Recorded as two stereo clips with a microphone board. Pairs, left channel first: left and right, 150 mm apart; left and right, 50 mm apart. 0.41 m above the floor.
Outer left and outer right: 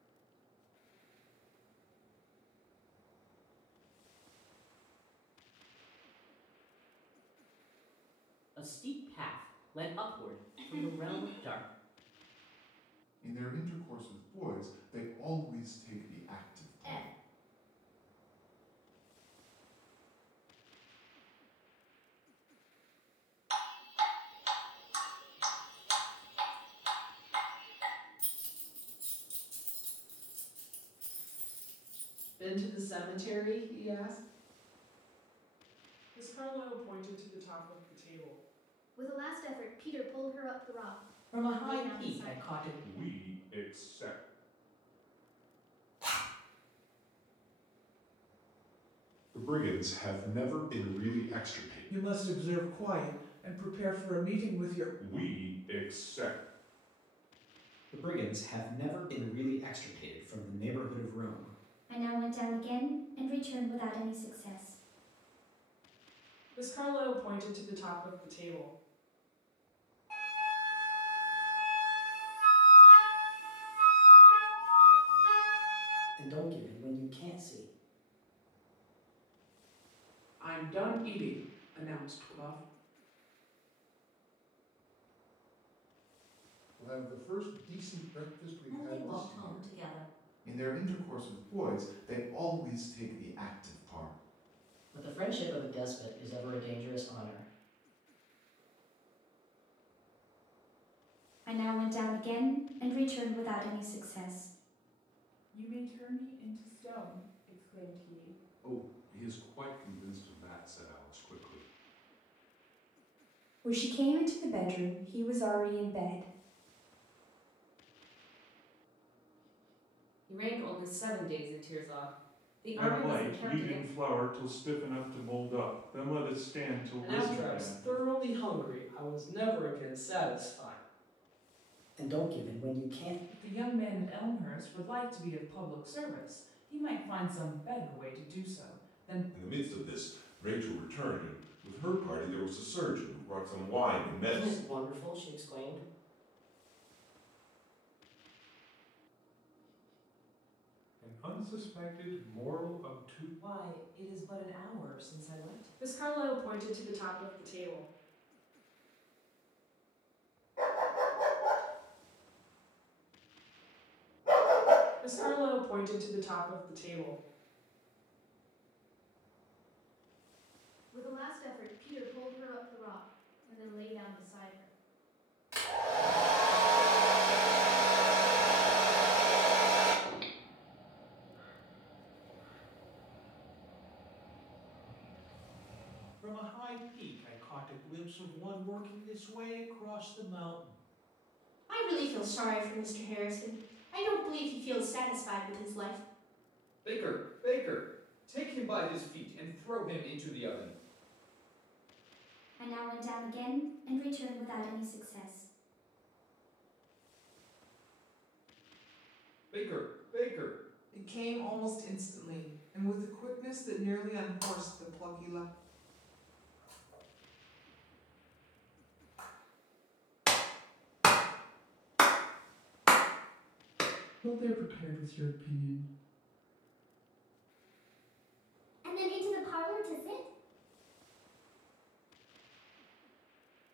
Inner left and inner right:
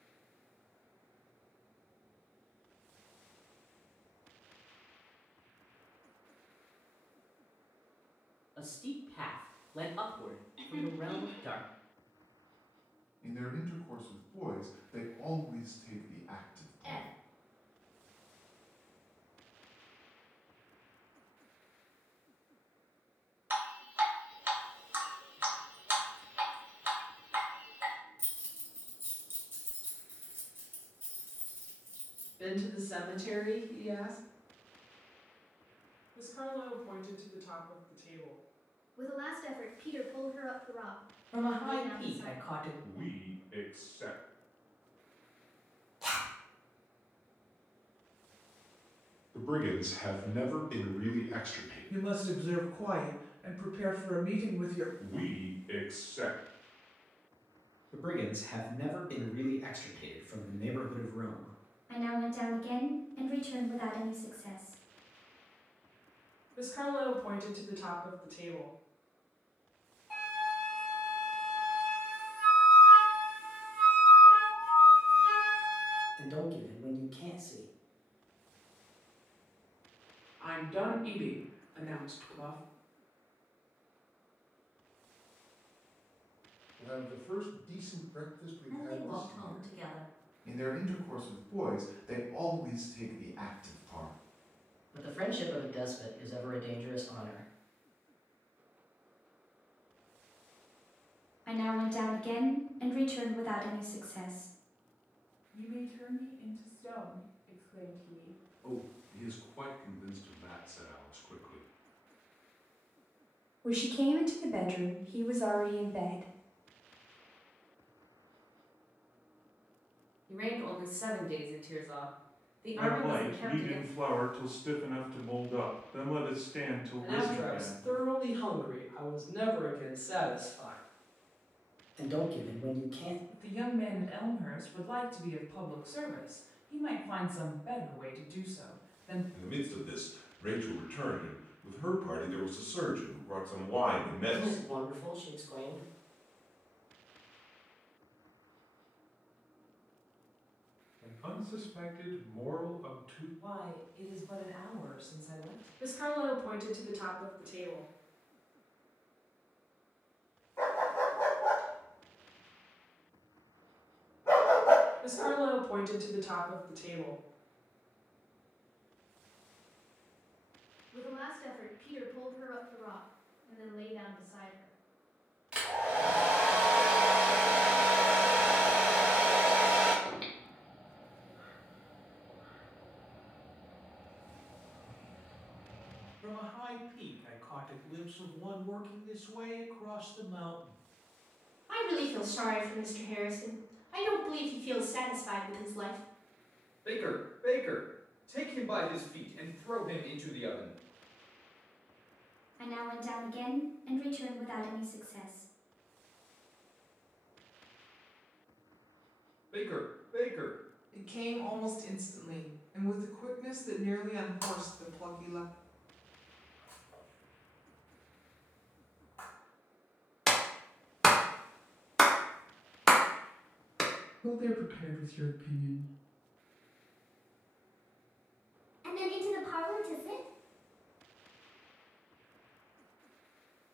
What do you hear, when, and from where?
8.6 s a man speaking: 10° left (ahead or behind), 1.1 m
10.6 s laughter: 10° right (ahead or behind), 0.9 m
13.2 s a man speaking: 35° left (ahead or behind), 1.1 m
16.8 s a woman speaking: 20° right (ahead or behind), 0.8 m
23.5 s dripping: 50° right (ahead or behind), 0.6 m
28.2 s keys jangling: 45° right (ahead or behind), 0.9 m
32.4 s a woman speaking: 15° right (ahead or behind), 1.3 m
36.1 s a woman speaking: 55° left (ahead or behind), 1.7 m
39.0 s a woman speaking: centre (ahead or behind), 0.8 m
41.3 s a man speaking: 45° left (ahead or behind), 1.1 m
42.8 s a man speaking: 35° left (ahead or behind), 1.4 m
46.0 s a zipper: 10° right (ahead or behind), 0.7 m
49.3 s a man speaking: 20° left (ahead or behind), 1.4 m
51.9 s a woman speaking: 30° right (ahead or behind), 1.3 m
55.0 s a man speaking: 10° left (ahead or behind), 1.3 m
57.9 s a man speaking: 35° left (ahead or behind), 0.9 m
61.9 s a woman speaking: 35° left (ahead or behind), 1.1 m
66.6 s a woman speaking: 30° left (ahead or behind), 1.8 m
70.1 s a flute: centre (ahead or behind), 1.5 m
76.2 s a man speaking: 5° left (ahead or behind), 0.9 m
80.4 s a woman speaking: 10° right (ahead or behind), 1.2 m
86.8 s a man speaking: 40° left (ahead or behind), 1.3 m
88.7 s a woman speaking: 15° left (ahead or behind), 1.7 m
90.5 s a man speaking: 25° right (ahead or behind), 1.0 m
94.9 s a man speaking: 35° left (ahead or behind), 1.7 m
101.5 s a woman speaking: 20° left (ahead or behind), 0.8 m
105.5 s a woman speaking: 60° left (ahead or behind), 1.7 m
108.6 s a man speaking: 30° left (ahead or behind), 0.9 m
113.6 s a woman speaking: 20° right (ahead or behind), 1.1 m
120.3 s a woman speaking: 35° right (ahead or behind), 1.1 m
122.8 s a man speaking: 15° right (ahead or behind), 0.8 m
127.0 s a man speaking: 25° left (ahead or behind), 1.4 m
132.0 s a man speaking: 5° left (ahead or behind), 0.9 m
133.3 s a woman speaking: 45° left (ahead or behind), 1.8 m
139.3 s a man speaking: 25° left (ahead or behind), 1.6 m
144.2 s a man speaking: 10° left (ahead or behind), 1.6 m
151.0 s a man speaking: 5° left (ahead or behind), 1.6 m
153.4 s a woman speaking: 20° left (ahead or behind), 1.9 m
155.8 s a woman speaking: 25° right (ahead or behind), 1.2 m
160.6 s a dog barking: 65° left (ahead or behind), 0.7 m
165.0 s a woman speaking: 5° left (ahead or behind), 1.1 m
170.9 s a woman speaking: 20° left (ahead or behind), 0.9 m
175.5 s a hair dryer: 20° right (ahead or behind), 1.0 m
180.1 s breathing: centre (ahead or behind), 0.6 m
186.2 s a man speaking: 5° left (ahead or behind), 0.9 m
191.7 s a woman speaking: centre (ahead or behind), 1.2 m
196.8 s a man speaking: 30° left (ahead or behind), 1.3 m
202.6 s a woman speaking: 25° left (ahead or behind), 0.9 m
209.5 s a man speaking: 25° left (ahead or behind), 1.4 m
210.9 s a woman speaking: 20° right (ahead or behind), 1.1 m
214.4 s a splash: 55° left (ahead or behind), 0.8 m
220.3 s a clap: 5° left (ahead or behind), 0.5 m
224.2 s a woman speaking: 35° right (ahead or behind), 1.4 m
228.8 s a woman speaking: 10° left (ahead or behind), 1.0 m